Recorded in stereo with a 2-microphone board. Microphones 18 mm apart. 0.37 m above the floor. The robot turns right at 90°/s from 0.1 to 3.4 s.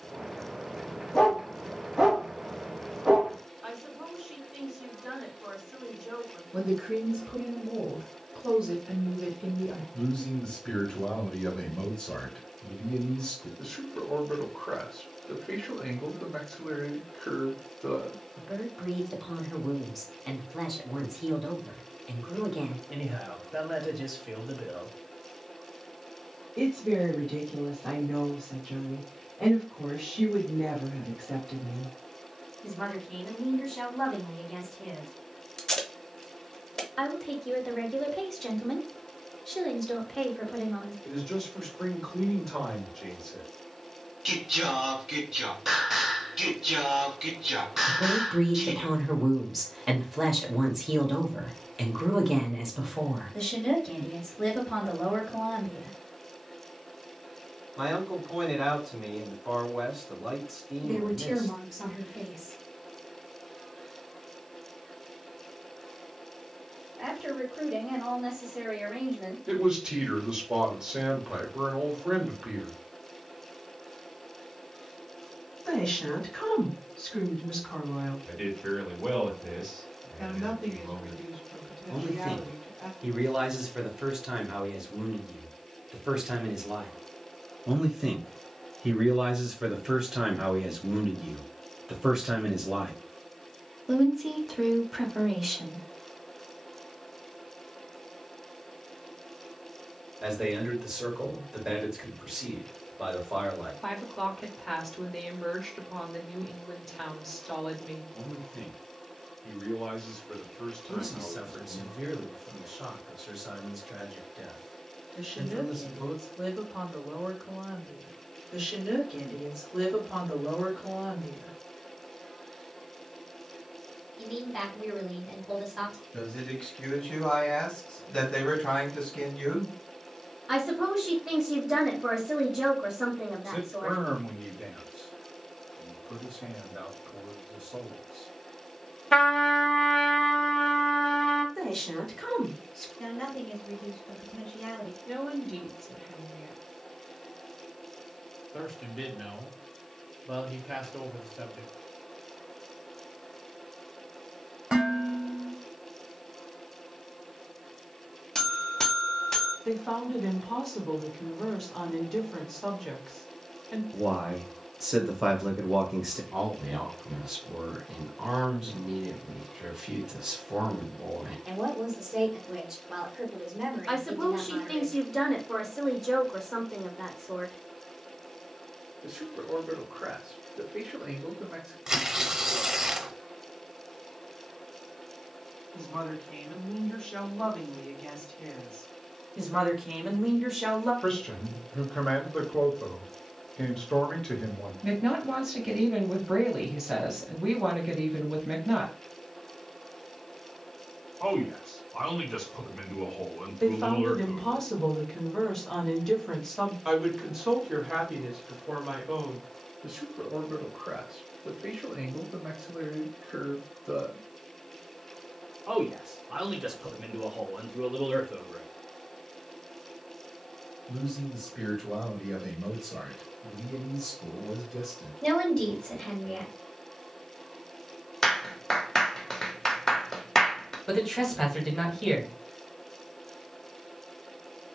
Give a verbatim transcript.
I suppose she thinks you've done it for a silly joke. When the cream is put in a mold, close it and move it in the oven. Losing the spirituality of a Mozart, the Viennese, the supraorbital crest, the facial angle, the maxillary curve, the... The bird breathed upon her wounds, and the flesh at once healed over and grew again. Anyhow, that letter just filled the bill. It's very ridiculous, I know, said Johnny. And of course, she would never have accepted me. His mother came and leaned her shell lovingly against his. I will take you at the regular pace, gentlemen. Shillings don't pay for putting on. It is just for spring cleaning time, Jane said. Good job, good job. Good job, good job. The bird breathed upon her wounds, and the flesh at once healed over and grew again as before. The Chinook Indians live upon the lower Columbia. My uncle pointed out to me in the far west the light steam. There were tear marks on her face. After recruiting and all necessary arrangements... It was Teeter, the spotted sandpiper, an old friend of Peter. They shan't come, screamed Miss Carlyle. I did fairly well at this. Now nothing is reduced from potentiality. Only think, he realizes for the first time how he has wounded you. The first time in his life. Only think, he realizes for the first time how he has wounded you. The first time in his life. Fluency through preparation. As they entered the circle, the bandits could perceive, by the firelight. Five o'clock had passed when they emerged upon the New England town's stolid main. Only think, he realizes for the first time Lucy suffered severely from the shock of Sir Simon's tragic death. The Chinook Indians live upon the lower Columbia. The Chinook Indians live upon the lower Columbia. He leaned back wearily and pulled a sock. Does it excuse you, I asked, that they were trying to skin you? I suppose she thinks you've done it for a silly joke or something of that Sit sort. Sit firm when you dance. And he put his hand out towards the soles. They shan't come. Now nothing is reduced from potentiality. No, indeed, said Henriette. Thurston did know, but he passed over the subject. They found it impossible to converse on indifferent subjects. And why, said the five-legged walking stick. All the alchemists were in arms immediately to refute this formidable. And what was the statement which, while it crippled his memory, I suppose she thinks you've done it for a silly joke or something of that sort. The supraorbital crest, the facial angle, the Mexican. His mother came and leaned her shell lovingly against his. His mother came and leaned her shell lovingly. Christian, who commanded the Clotho, came storming to him one. McNutt wants to get even with Braley, he says, and we want to get even with McNutt. Oh yes, I only just put him into a hole and threw a little earth. They found it impossible to converse on indifferent subjects. I would consult your happiness before my own. The supraorbital crest, the facial angle, the maxillary curve, the... Oh yes, I only just put him into a hole and threw a little earth over it. Losing the spirituality of a Mozart, the Viennese school was distant. No, indeed, said Henriette. But the trespasser did not hear.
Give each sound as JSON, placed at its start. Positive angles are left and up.
{"t": 1.1, "sound": "a dog barking", "side_deg": 40, "distance_m": 1.2}
{"t": 3.6, "sound": "a woman speaking", "side_deg": -10, "distance_m": 2.5}
{"t": 6.5, "sound": "a woman speaking", "side_deg": -45, "distance_m": 1.8}
{"t": 9.9, "sound": "a man speaking", "side_deg": 35, "distance_m": 1.5}
{"t": 13.6, "sound": "a man speaking", "side_deg": 20, "distance_m": 0.9}
{"t": 18.4, "sound": "a woman speaking", "side_deg": 10, "distance_m": 0.9}
{"t": 22.9, "sound": "a man speaking", "side_deg": 5, "distance_m": 1.0}
{"t": 26.6, "sound": "a woman speaking", "side_deg": 20, "distance_m": 1.7}
{"t": 32.6, "sound": "a woman speaking", "side_deg": 10, "distance_m": 1.3}
{"t": 35.6, "sound": "tape being pulled", "side_deg": 25, "distance_m": 0.7}
{"t": 37.0, "sound": "a woman speaking", "side_deg": 15, "distance_m": 0.8}
{"t": 41.0, "sound": "a man speaking", "side_deg": 25, "distance_m": 1.5}
{"t": 44.2, "sound": "singing", "side_deg": -10, "distance_m": 2.0}
{"t": 47.9, "sound": "a woman speaking", "side_deg": 0, "distance_m": 1.0}
{"t": 53.3, "sound": "a woman speaking", "side_deg": 45, "distance_m": 2.5}
{"t": 57.8, "sound": "a man speaking", "side_deg": 5, "distance_m": 1.3}
{"t": 60.8, "sound": "a woman speaking", "side_deg": 5, "distance_m": 2.5}
{"t": 67.0, "sound": "a woman speaking", "side_deg": -20, "distance_m": 1.6}
{"t": 69.5, "sound": "a man speaking", "side_deg": -35, "distance_m": 1.3}
{"t": 75.7, "sound": "a woman speaking", "side_deg": 35, "distance_m": 1.7}
{"t": 78.2, "sound": "a man speaking", "side_deg": 10, "distance_m": 2.5}
{"t": 80.2, "sound": "a woman speaking", "side_deg": -15, "distance_m": 1.1}
{"t": 81.9, "sound": "a man speaking", "side_deg": -20, "distance_m": 0.9}
{"t": 87.7, "sound": "a man speaking", "side_deg": -20, "distance_m": 0.9}
{"t": 93.9, "sound": "a woman speaking", "side_deg": 0, "distance_m": 0.8}
{"t": 100.2, "sound": "a man speaking", "side_deg": -25, "distance_m": 1.4}
{"t": 103.8, "sound": "a woman speaking", "side_deg": 15, "distance_m": 0.8}
{"t": 108.1, "sound": "a man speaking", "side_deg": 25, "distance_m": 1.0}
{"t": 110.9, "sound": "a man speaking", "side_deg": 0, "distance_m": 1.3}
{"t": 115.2, "sound": "a woman speaking", "side_deg": 0, "distance_m": 1.7}
{"t": 118.5, "sound": "a woman speaking", "side_deg": -25, "distance_m": 1.6}
{"t": 124.2, "sound": "a woman speaking", "side_deg": 15, "distance_m": 1.8}
{"t": 126.1, "sound": "a man speaking", "side_deg": 55, "distance_m": 2.0}
{"t": 130.5, "sound": "a woman speaking", "side_deg": -15, "distance_m": 1.4}
{"t": 133.4, "sound": "a man speaking", "side_deg": 5, "distance_m": 1.7}
{"t": 139.1, "sound": "a trumpet", "side_deg": 35, "distance_m": 0.5}
{"t": 141.6, "sound": "a woman speaking", "side_deg": 10, "distance_m": 0.9}
{"t": 143.0, "sound": "a woman speaking", "side_deg": 50, "distance_m": 1.3}
{"t": 145.1, "sound": "a woman speaking", "side_deg": 10, "distance_m": 0.9}
{"t": 148.5, "sound": "a man speaking", "side_deg": 15, "distance_m": 0.8}
{"t": 154.7, "sound": "dishes clattering", "side_deg": -40, "distance_m": 1.4}
{"t": 158.3, "sound": "a buzzer", "side_deg": 25, "distance_m": 0.7}
{"t": 159.7, "sound": "a woman speaking", "side_deg": 20, "distance_m": 0.9}
{"t": 163.9, "sound": "a man speaking", "side_deg": -15, "distance_m": 0.9}
{"t": 166.3, "sound": "a man speaking", "side_deg": -20, "distance_m": 1.3}
{"t": 171.4, "sound": "a woman speaking", "side_deg": -25, "distance_m": 1.0}
{"t": 173.9, "sound": "a woman speaking", "side_deg": 5, "distance_m": 0.8}
{"t": 179.0, "sound": "a man speaking", "side_deg": -15, "distance_m": 0.8}
{"t": 181.9, "sound": "tearing paper", "side_deg": -35, "distance_m": 0.5}
{"t": 185.7, "sound": "a woman speaking", "side_deg": 30, "distance_m": 1.6}
{"t": 189.4, "sound": "a woman speaking", "side_deg": 0, "distance_m": 0.9}
{"t": 191.0, "sound": "a man speaking", "side_deg": 35, "distance_m": 1.0}
{"t": 194.8, "sound": "a woman speaking", "side_deg": -20, "distance_m": 1.2}
{"t": 201.2, "sound": "a man speaking", "side_deg": 20, "distance_m": 1.5}
{"t": 203.6, "sound": "a woman speaking", "side_deg": 15, "distance_m": 1.1}
{"t": 206.8, "sound": "a woman speaking", "side_deg": -20, "distance_m": 1.1}
{"t": 209.8, "sound": "a man speaking", "side_deg": -25, "distance_m": 1.0}
{"t": 215.7, "sound": "a man speaking", "side_deg": -20, "distance_m": 0.9}
{"t": 220.9, "sound": "a man speaking", "side_deg": 0, "distance_m": 1.4}
{"t": 225.2, "sound": "a woman speaking", "side_deg": 45, "distance_m": 2.0}
{"t": 228.2, "sound": "a clap", "side_deg": 25, "distance_m": 0.8}
{"t": 230.9, "sound": "a man speaking", "side_deg": 15, "distance_m": 1.1}